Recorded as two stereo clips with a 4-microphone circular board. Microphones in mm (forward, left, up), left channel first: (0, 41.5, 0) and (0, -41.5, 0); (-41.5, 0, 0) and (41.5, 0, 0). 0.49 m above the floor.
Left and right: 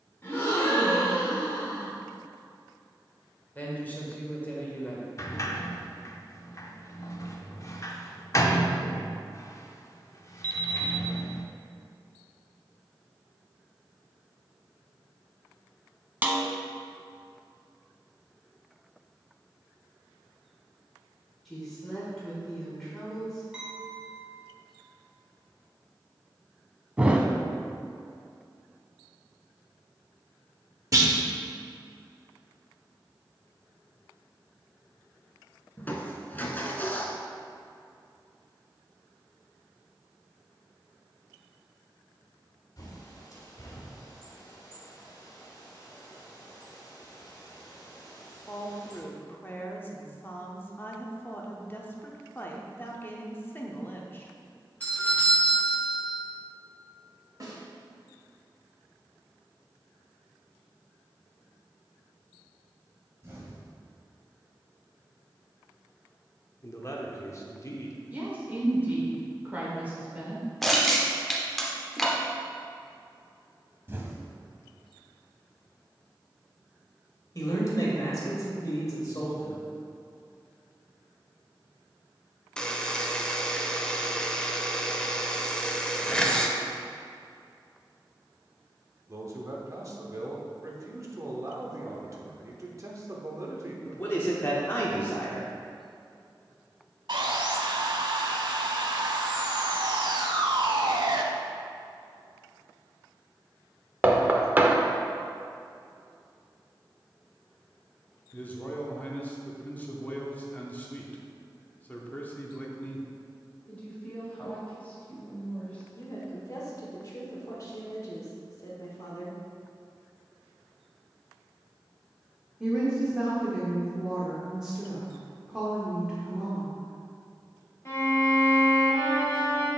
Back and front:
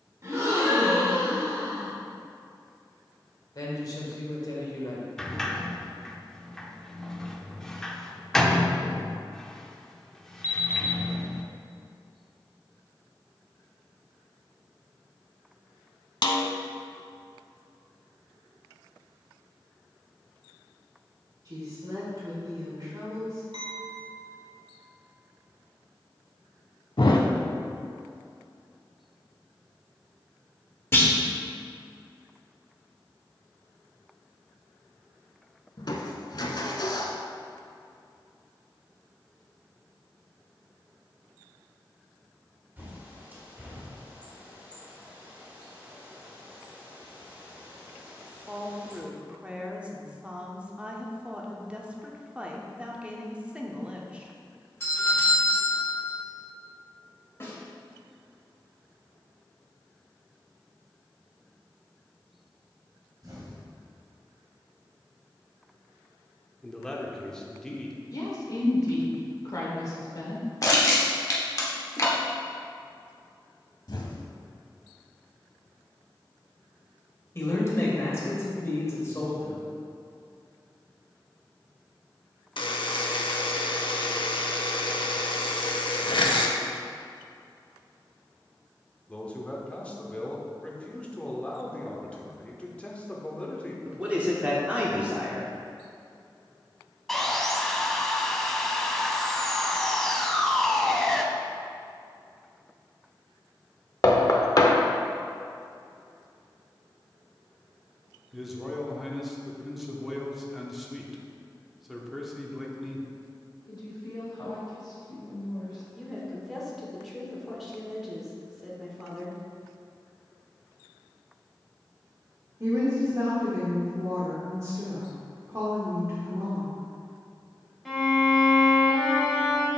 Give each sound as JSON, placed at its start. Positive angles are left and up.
{"t": 0.2, "sound": "a gasp", "azimuth_deg": 40, "distance_m": 1.5}
{"t": 3.5, "sound": "a man speaking", "azimuth_deg": 155, "distance_m": 1.4}
{"t": 5.2, "sound": "a sliding door", "azimuth_deg": 100, "distance_m": 0.5}
{"t": 10.4, "sound": "an alarm clock", "azimuth_deg": -125, "distance_m": 0.9}
{"t": 16.2, "sound": "a snare drum", "azimuth_deg": -155, "distance_m": 0.7}
{"t": 21.4, "sound": "a woman speaking", "azimuth_deg": 5, "distance_m": 1.6}
{"t": 23.5, "sound": "a clink", "azimuth_deg": -10, "distance_m": 2.0}
{"t": 27.0, "sound": "a thud", "azimuth_deg": -165, "distance_m": 0.7}
{"t": 30.9, "sound": "a clunk", "azimuth_deg": -125, "distance_m": 1.0}
{"t": 35.8, "sound": "crushing", "azimuth_deg": 155, "distance_m": 0.8}
{"t": 42.8, "sound": "a bird", "azimuth_deg": 65, "distance_m": 1.7}
{"t": 48.5, "sound": "a woman speaking", "azimuth_deg": 60, "distance_m": 0.8}
{"t": 54.8, "sound": "a doorbell", "azimuth_deg": 150, "distance_m": 2.5}
{"t": 57.4, "sound": "a snare drum", "azimuth_deg": -125, "distance_m": 1.6}
{"t": 63.2, "sound": "an explosion", "azimuth_deg": -35, "distance_m": 1.8}
{"t": 66.6, "sound": "a man speaking", "azimuth_deg": 100, "distance_m": 0.9}
{"t": 68.1, "sound": "a woman speaking", "azimuth_deg": -155, "distance_m": 1.7}
{"t": 70.6, "sound": "crushing", "azimuth_deg": 175, "distance_m": 1.1}
{"t": 73.9, "sound": "an explosion", "azimuth_deg": -150, "distance_m": 0.8}
{"t": 77.3, "sound": "a man speaking", "azimuth_deg": 125, "distance_m": 1.9}
{"t": 82.6, "sound": "a buzzer", "azimuth_deg": 170, "distance_m": 0.6}
{"t": 89.1, "sound": "a man speaking", "azimuth_deg": -115, "distance_m": 1.0}
{"t": 93.8, "sound": "a man speaking", "azimuth_deg": 60, "distance_m": 0.8}
{"t": 97.1, "sound": "sawing", "azimuth_deg": -95, "distance_m": 0.7}
{"t": 104.0, "sound": "knocking", "azimuth_deg": -155, "distance_m": 0.6}
{"t": 108.3, "sound": "a man speaking", "azimuth_deg": 85, "distance_m": 0.8}
{"t": 113.7, "sound": "a woman speaking", "azimuth_deg": 160, "distance_m": 1.8}
{"t": 116.0, "sound": "a woman speaking", "azimuth_deg": 85, "distance_m": 1.4}
{"t": 122.6, "sound": "a woman speaking", "azimuth_deg": -15, "distance_m": 1.1}
{"t": 127.8, "sound": "a violin", "azimuth_deg": 90, "distance_m": 1.4}